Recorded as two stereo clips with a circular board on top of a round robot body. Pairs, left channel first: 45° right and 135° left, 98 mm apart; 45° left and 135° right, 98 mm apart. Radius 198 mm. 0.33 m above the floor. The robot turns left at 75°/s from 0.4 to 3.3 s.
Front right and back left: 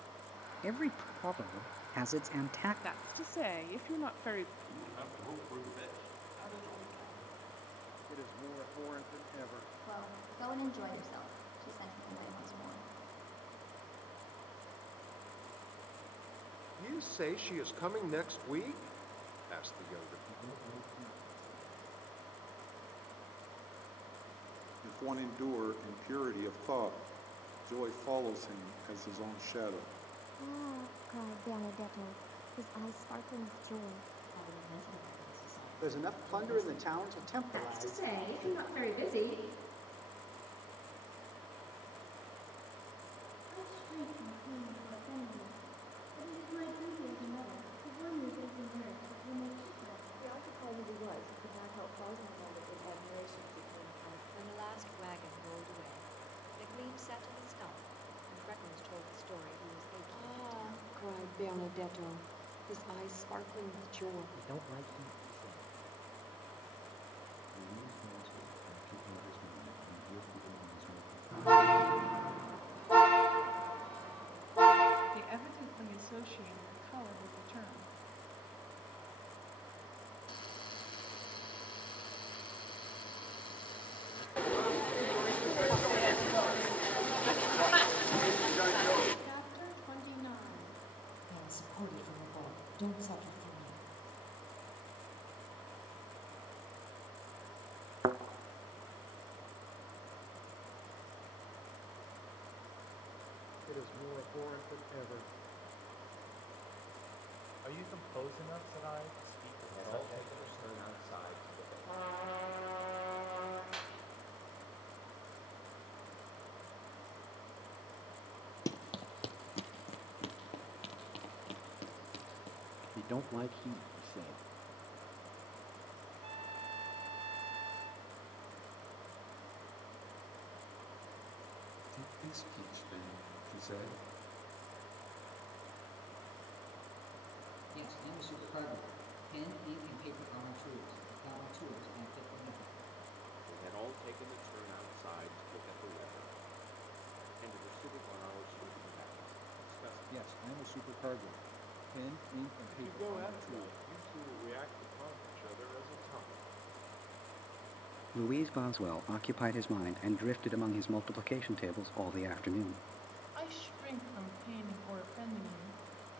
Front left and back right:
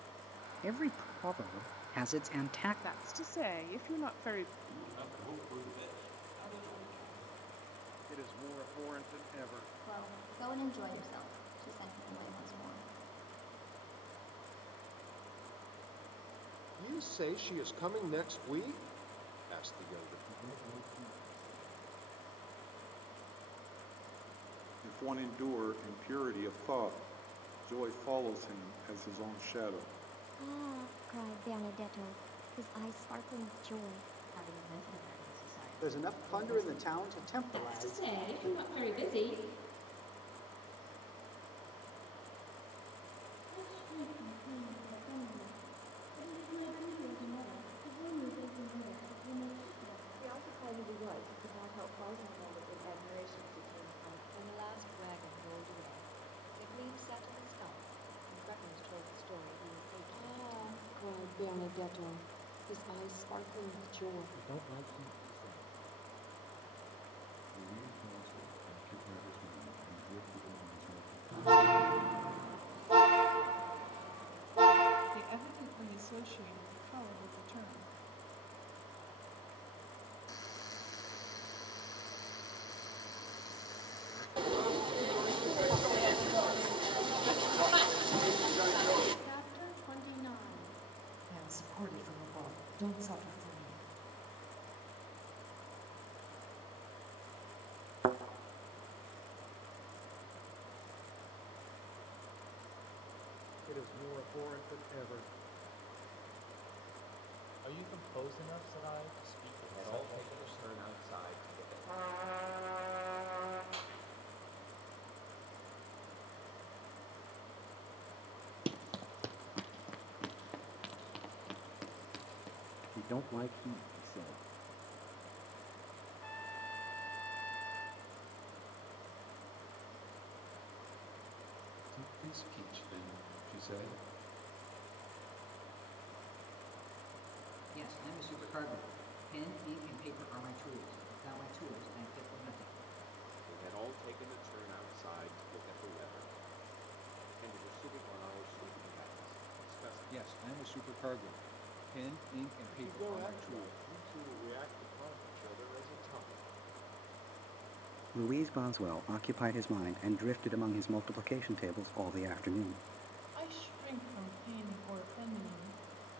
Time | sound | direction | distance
0.6 | a man speaking | 100° right | 0.9 m
2.8 | a woman speaking | 35° left | 1.0 m
4.6 | a man speaking | 150° right | 5 m
8.1 | a man speaking | 60° right | 1.1 m
9.9 | a woman speaking | 5° left | 4 m
16.8 | a man speaking | 150° right | 1.8 m
20.3 | a man speaking | 90° right | 10 m
24.8 | a man speaking | 175° left | 1.8 m
30.4 | a woman speaking | 40° right | 0.9 m
34.4 | a woman speaking | 60° right | 5.5 m
35.8 | a man speaking | 90° left | 1.8 m
37.5 | a woman speaking | 15° left | 9.5 m
43.5 | a woman speaking | 20° left | 9.5 m
50.2 | a woman speaking | 95° right | 3 m
54.3 | a woman speaking | 140° right | 2.5 m
60.1 | a woman speaking | 35° left | 2 m
64.3 | a man speaking | 35° left | 1.8 m
67.5 | a man speaking | 65° right | 7 m
71.3 | a car horn | 120° right | 8.5 m
75.1 | a woman speaking | 150° right | 3 m
80.3 | a buzzer | 10° right | 4.5 m
84.4 | frying | 120° right | 1.9 m
89.2 | a woman speaking | straight ahead | 4.5 m
91.3 | a woman speaking | 70° right | 4.5 m
98.0 | a thud | 170° right | 0.6 m
103.7 | a man speaking | straight ahead | 2 m
107.6 | a man speaking | 20° left | 2 m
109.6 | a man speaking | 90° right | 3 m
111.9 | a trumpet | 85° right | 3.5 m
113.7 | a clap | 140° right | 3.5 m
118.7 | running footsteps | 105° right | 0.7 m
123.0 | a man speaking | 70° left | 1.3 m
126.2 | a trumpet | 120° left | 1.1 m
131.9 | a man speaking | 105° right | 5.5 m
137.7 | a man speaking | 35° right | 6 m
143.5 | a man speaking | 170° right | 1.7 m
150.1 | a man speaking | 140° left | 1.1 m
152.7 | a man speaking | 155° right | 2 m
158.1 | a man speaking | 105° right | 0.8 m
163.3 | a woman speaking | 135° right | 4 m